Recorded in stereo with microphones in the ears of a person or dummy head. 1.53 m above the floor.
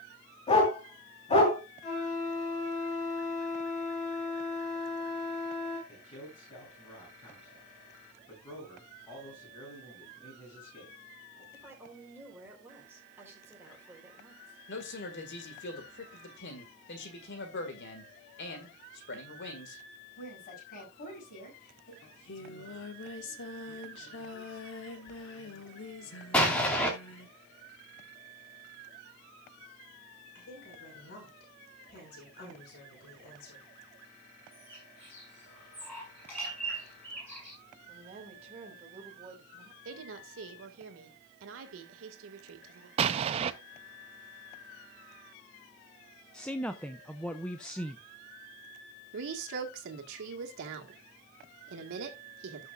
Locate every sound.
0.5 s a dog barking: 30° left (ahead or behind), 3 m
1.8 s a flute: 35° left (ahead or behind), 7.5 m
5.9 s a man speaking: 30° left (ahead or behind), 9.5 m
11.5 s a woman speaking: 15° right (ahead or behind), 4.5 m
14.7 s a man speaking: 55° left (ahead or behind), 2 m
20.2 s a woman speaking: 45° left (ahead or behind), 4.5 m
22.0 s singing: 65° left (ahead or behind), 1.1 m
26.3 s an explosion: 5° left (ahead or behind), 2.5 m
30.4 s a woman speaking: 55° left (ahead or behind), 7 m
34.5 s a bird: 10° left (ahead or behind), 7.5 m
37.9 s a woman speaking: 40° right (ahead or behind), 2.5 m
39.9 s a woman speaking: 80° right, 2 m
43.0 s an explosion: 35° right (ahead or behind), 0.6 m
46.3 s a woman speaking: 5° left (ahead or behind), 0.5 m
49.1 s a woman speaking: 65° right (ahead or behind), 1.9 m